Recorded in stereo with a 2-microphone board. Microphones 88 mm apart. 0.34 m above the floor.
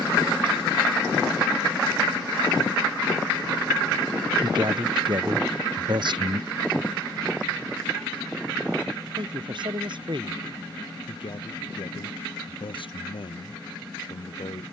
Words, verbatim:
Together, together, best meet. Thank you for setting us free. Together, together, best men from the very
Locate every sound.
4.4 s a man speaking: 60° right (ahead or behind)
9.2 s a man speaking: 65° right (ahead or behind)
11.1 s a man speaking: 70° left (ahead or behind)